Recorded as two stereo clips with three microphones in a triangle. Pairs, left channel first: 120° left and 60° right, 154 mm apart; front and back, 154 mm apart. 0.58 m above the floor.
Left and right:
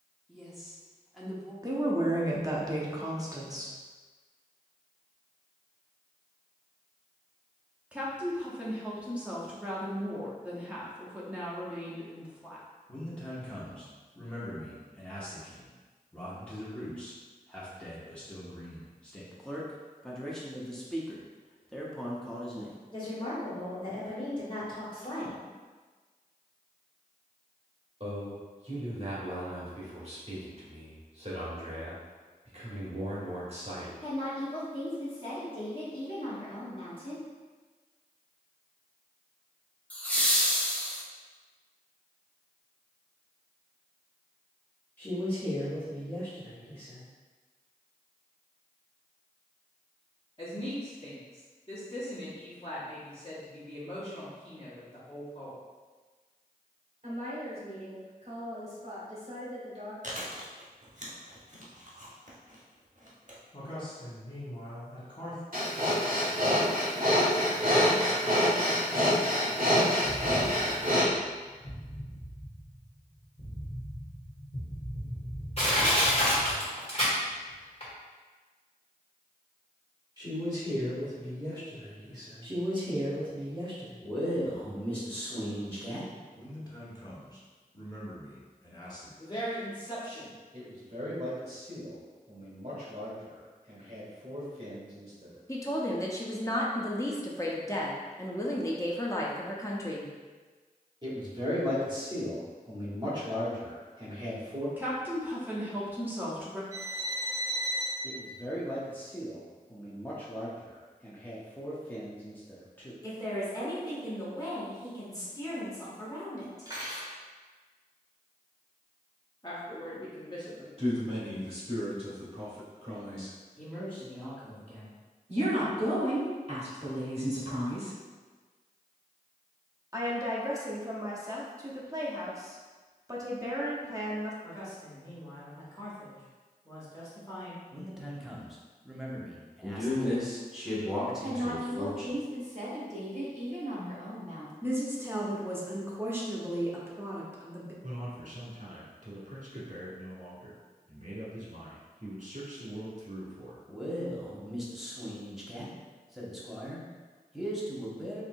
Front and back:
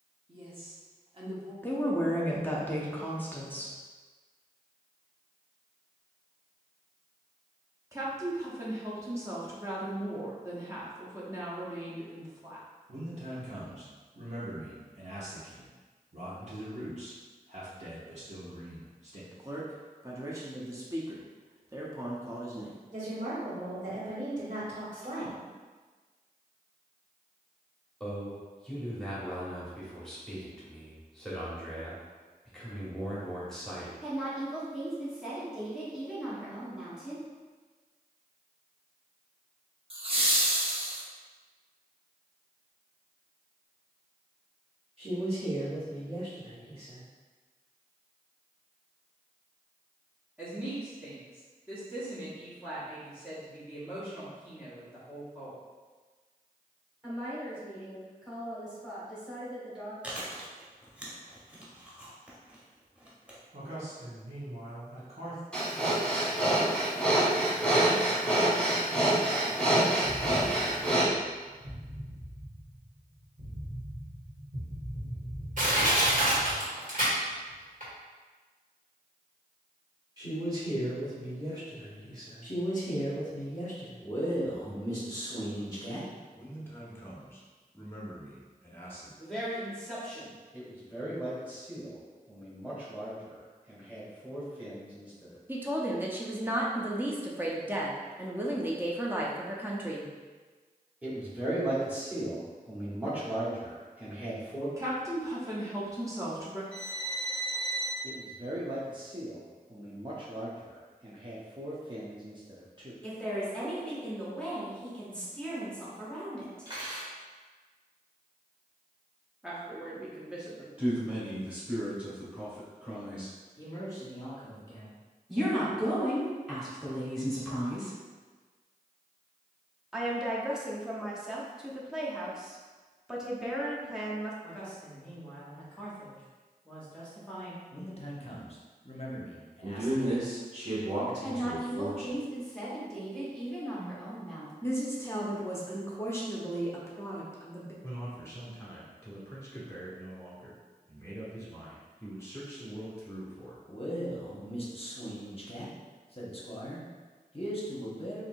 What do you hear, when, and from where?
0.3 s a woman speaking: 150° right, 1.1 m
1.6 s a woman speaking: 60° right, 0.7 m
7.9 s a woman speaking: 135° right, 0.9 m
12.9 s a man speaking: 160° right, 1.1 m
19.3 s a man speaking: 160° right, 0.6 m
22.9 s a woman speaking: 165° left, 1.7 m
28.0 s a man speaking: 85° right, 1.3 m
34.0 s a woman speaking: 95° left, 1.0 m
39.9 s laughter: 165° right, 0.8 m
45.0 s a man speaking: 170° right, 1.6 m
50.4 s a woman speaking: 110° left, 1.4 m
57.0 s a woman speaking: 95° right, 1.9 m
60.0 s chewing: 100° right, 0.9 m
63.5 s a man speaking: 165° left, 1.3 m
65.5 s breathing: 80° right, 0.9 m
70.0 s an explosion: 170° left, 1.5 m
75.6 s crushing: 160° left, 1.6 m
80.2 s a man speaking: 120° right, 1.9 m
82.4 s a man speaking: 15° right, 0.8 m
84.0 s a man speaking: 50° left, 1.0 m
86.3 s a man speaking: 70° left, 1.0 m
89.2 s a man speaking: 80° left, 1.4 m
90.5 s a man speaking: 100° right, 2.0 m
95.5 s a woman speaking: 130° left, 0.6 m
101.0 s a man speaking: 105° right, 1.3 m
104.8 s a woman speaking: 130° right, 1.0 m
106.7 s a violin: 85° left, 0.8 m
108.0 s a man speaking: 170° right, 0.6 m
113.0 s a woman speaking: 80° left, 1.3 m
116.7 s cutlery clinking: 125° right, 1.2 m
119.4 s a woman speaking: 100° left, 0.8 m
120.8 s a man speaking: 100° right, 1.9 m
123.6 s a man speaking: 50° left, 1.5 m
125.3 s a woman speaking: 90° right, 1.6 m
129.9 s a woman speaking: 100° right, 0.7 m
134.4 s a man speaking: 75° left, 1.3 m
137.7 s a man speaking: 25° left, 0.8 m
139.6 s a man speaking: 145° right, 1.2 m
141.2 s a woman speaking: 85° right, 1.3 m
144.6 s a woman speaking: 25° right, 0.7 m
147.8 s a man speaking: 70° right, 1.4 m
153.7 s a man speaking: 25° left, 0.9 m